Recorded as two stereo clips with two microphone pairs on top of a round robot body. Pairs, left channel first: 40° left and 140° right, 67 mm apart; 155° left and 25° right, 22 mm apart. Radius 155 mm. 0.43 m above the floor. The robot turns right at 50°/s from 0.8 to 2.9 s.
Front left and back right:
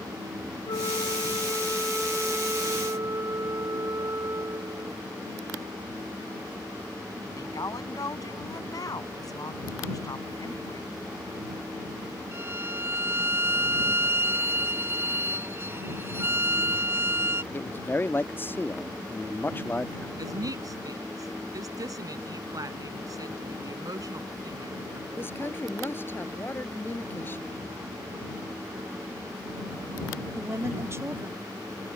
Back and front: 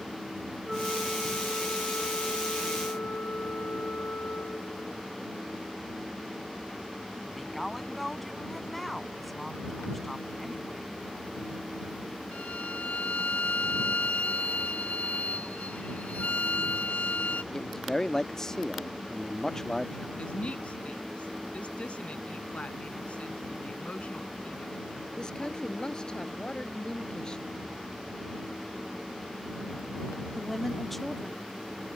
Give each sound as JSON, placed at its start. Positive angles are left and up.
{"t": 0.7, "sound": "a flute", "azimuth_deg": 65}
{"t": 7.3, "sound": "a woman speaking", "azimuth_deg": 70}
{"t": 12.3, "sound": "a violin", "azimuth_deg": 165}
{"t": 17.5, "sound": "a man speaking", "azimuth_deg": 85}
{"t": 20.2, "sound": "a woman speaking", "azimuth_deg": -175}
{"t": 25.2, "sound": "a woman speaking", "azimuth_deg": 95}
{"t": 30.4, "sound": "a woman speaking", "azimuth_deg": -115}